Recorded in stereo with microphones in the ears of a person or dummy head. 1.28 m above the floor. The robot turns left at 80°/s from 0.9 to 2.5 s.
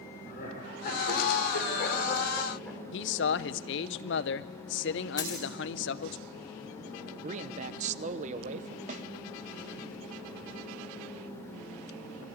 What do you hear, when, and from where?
0.2 s laughter: 50° left (ahead or behind), 5 m; by 2.8 s centre (ahead or behind), 5 m
2.9 s a man speaking: 65° left (ahead or behind), 0.7 m
5.2 s a dropped coin: 25° left (ahead or behind), 2.5 m
7.2 s a man speaking: 45° right (ahead or behind), 0.7 m
8.9 s a snare drum: 45° right (ahead or behind), 1.3 m